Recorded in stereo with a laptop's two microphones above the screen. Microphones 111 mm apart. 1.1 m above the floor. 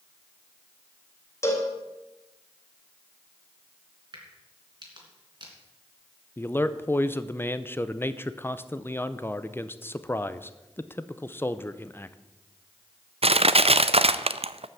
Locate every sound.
1.4 s a cowbell: 25° left (ahead or behind), 1.6 m
4.1 s a crack: 45° right (ahead or behind), 3.5 m
6.4 s a man speaking: 20° left (ahead or behind), 0.6 m
13.2 s crushing: 65° right (ahead or behind), 0.5 m